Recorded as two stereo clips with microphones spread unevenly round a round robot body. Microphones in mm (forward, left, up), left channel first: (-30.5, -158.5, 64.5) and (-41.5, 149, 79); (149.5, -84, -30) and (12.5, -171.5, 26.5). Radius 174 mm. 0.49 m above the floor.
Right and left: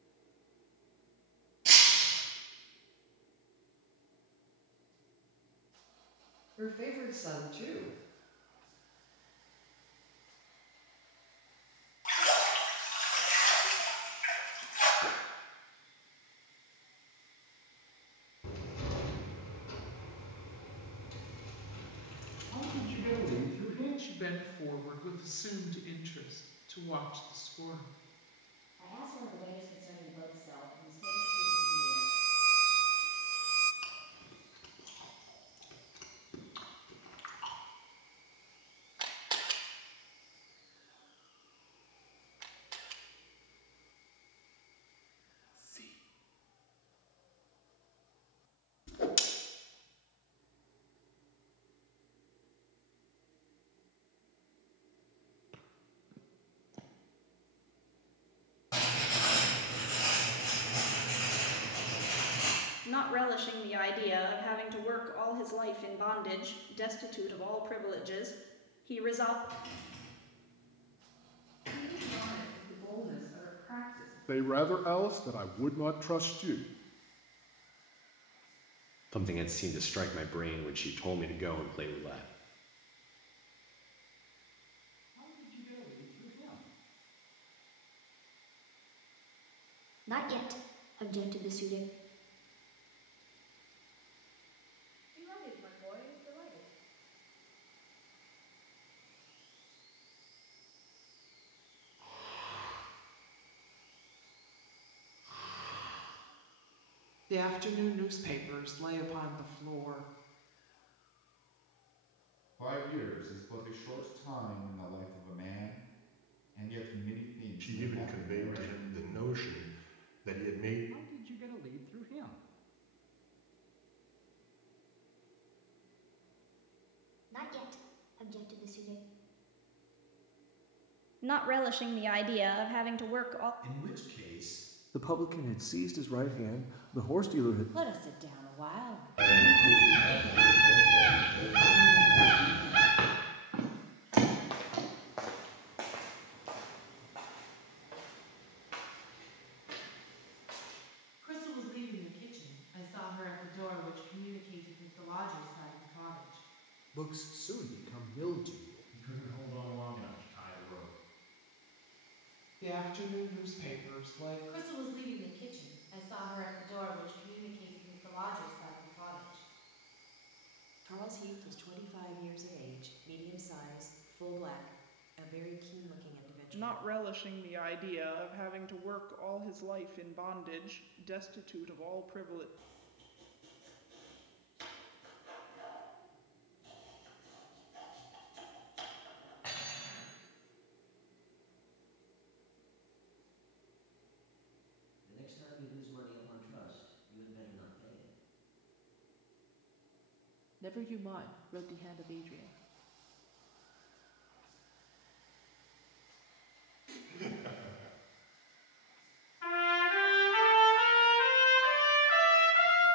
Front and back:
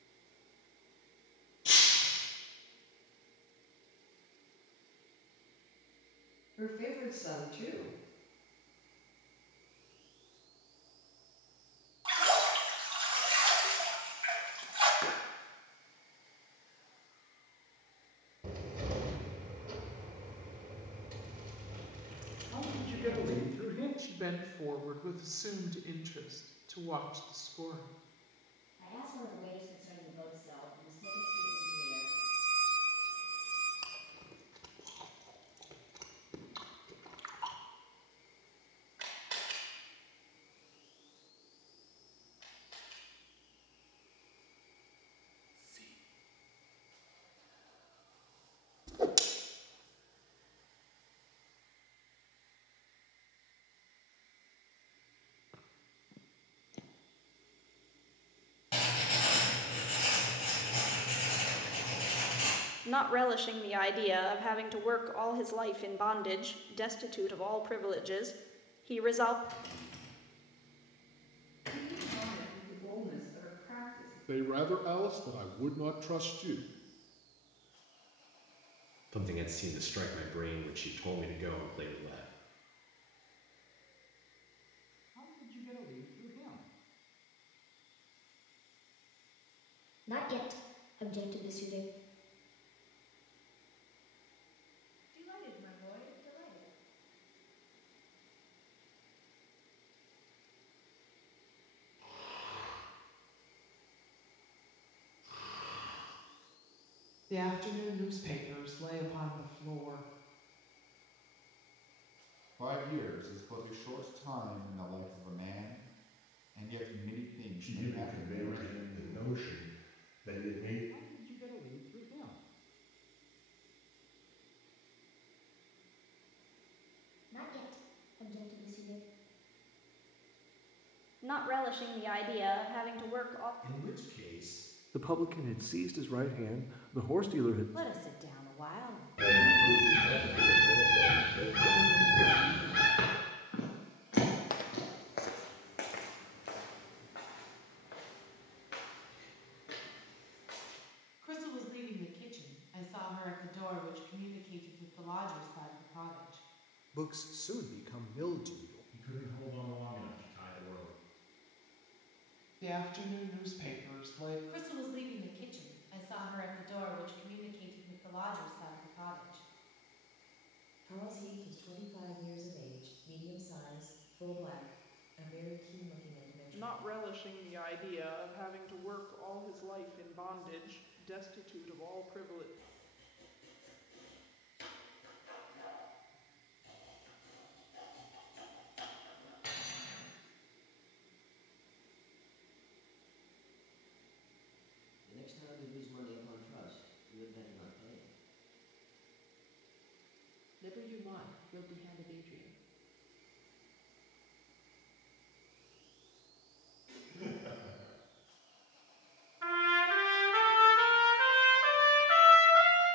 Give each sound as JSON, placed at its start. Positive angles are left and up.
{"t": 1.6, "sound": "breaking glass", "azimuth_deg": 55, "distance_m": 1.6}
{"t": 6.6, "sound": "a woman speaking", "azimuth_deg": 15, "distance_m": 2.5}
{"t": 12.1, "sound": "a splash", "azimuth_deg": -80, "distance_m": 1.3}
{"t": 15.0, "sound": "a clap", "azimuth_deg": -65, "distance_m": 5.0}
{"t": 18.4, "sound": "a cupboard door", "azimuth_deg": -100, "distance_m": 1.8}
{"t": 22.5, "sound": "a man speaking", "azimuth_deg": -55, "distance_m": 5.5}
{"t": 24.0, "sound": "a woman speaking", "azimuth_deg": -65, "distance_m": 1.7}
{"t": 28.8, "sound": "a woman speaking", "azimuth_deg": 5, "distance_m": 5.5}
{"t": 31.0, "sound": "a violin", "azimuth_deg": 135, "distance_m": 0.8}
{"t": 33.8, "sound": "chewing", "azimuth_deg": -70, "distance_m": 1.5}
{"t": 39.0, "sound": "a camera shutter", "azimuth_deg": 170, "distance_m": 1.3}
{"t": 42.4, "sound": "a camera shutter", "azimuth_deg": 90, "distance_m": 1.2}
{"t": 45.2, "sound": "whispering", "azimuth_deg": -165, "distance_m": 1.1}
{"t": 48.9, "sound": "a whoosh", "azimuth_deg": -65, "distance_m": 1.1}
{"t": 55.5, "sound": "footsteps", "azimuth_deg": 150, "distance_m": 0.7}
{"t": 58.7, "sound": "writing", "azimuth_deg": -10, "distance_m": 3.0}
{"t": 62.9, "sound": "a woman speaking", "azimuth_deg": -40, "distance_m": 1.1}
{"t": 69.4, "sound": "a rattle", "azimuth_deg": -25, "distance_m": 2.5}
{"t": 71.7, "sound": "a woman speaking", "azimuth_deg": -5, "distance_m": 4.0}
{"t": 74.3, "sound": "a man speaking", "azimuth_deg": -150, "distance_m": 0.7}
{"t": 79.1, "sound": "a man speaking", "azimuth_deg": -170, "distance_m": 0.9}
{"t": 85.2, "sound": "a man speaking", "azimuth_deg": -40, "distance_m": 3.5}
{"t": 90.1, "sound": "a woman speaking", "azimuth_deg": 55, "distance_m": 1.3}
{"t": 95.1, "sound": "a woman speaking", "azimuth_deg": 10, "distance_m": 3.0}
{"t": 102.0, "sound": "snoring", "azimuth_deg": 10, "distance_m": 5.0}
{"t": 107.3, "sound": "a woman speaking", "azimuth_deg": 105, "distance_m": 1.5}
{"t": 112.6, "sound": "a man speaking", "azimuth_deg": -85, "distance_m": 2.5}
{"t": 117.6, "sound": "a man speaking", "azimuth_deg": 100, "distance_m": 1.7}
{"t": 120.9, "sound": "a man speaking", "azimuth_deg": 65, "distance_m": 0.9}
{"t": 127.3, "sound": "a woman speaking", "azimuth_deg": 80, "distance_m": 1.8}
{"t": 131.2, "sound": "a woman speaking", "azimuth_deg": 90, "distance_m": 0.7}
{"t": 133.6, "sound": "a man speaking", "azimuth_deg": 65, "distance_m": 3.0}
{"t": 134.9, "sound": "a man speaking", "azimuth_deg": -35, "distance_m": 0.7}
{"t": 137.7, "sound": "a woman speaking", "azimuth_deg": 25, "distance_m": 1.0}
{"t": 139.2, "sound": "a scream", "azimuth_deg": 65, "distance_m": 3.0}
{"t": 143.0, "sound": "footsteps", "azimuth_deg": 55, "distance_m": 3.0}
{"t": 144.5, "sound": "footsteps", "azimuth_deg": -15, "distance_m": 1.1}
{"t": 151.2, "sound": "a woman speaking", "azimuth_deg": -30, "distance_m": 4.0}
{"t": 156.9, "sound": "a man speaking", "azimuth_deg": -15, "distance_m": 1.4}
{"t": 158.9, "sound": "a man speaking", "azimuth_deg": 15, "distance_m": 5.5}
{"t": 162.6, "sound": "a woman speaking", "azimuth_deg": -20, "distance_m": 3.0}
{"t": 164.5, "sound": "a woman speaking", "azimuth_deg": -15, "distance_m": 3.5}
{"t": 170.8, "sound": "a woman speaking", "azimuth_deg": 85, "distance_m": 1.7}
{"t": 176.5, "sound": "a woman speaking", "azimuth_deg": 75, "distance_m": 0.7}
{"t": 182.6, "sound": "chopping", "azimuth_deg": 30, "distance_m": 3.0}
{"t": 189.4, "sound": "cutlery clinking", "azimuth_deg": -5, "distance_m": 2.5}
{"t": 195.1, "sound": "a man speaking", "azimuth_deg": -20, "distance_m": 4.0}
{"t": 200.6, "sound": "a woman speaking", "azimuth_deg": 170, "distance_m": 0.8}
{"t": 206.9, "sound": "laughter", "azimuth_deg": 145, "distance_m": 1.7}
{"t": 209.4, "sound": "a trumpet", "azimuth_deg": -75, "distance_m": 3.0}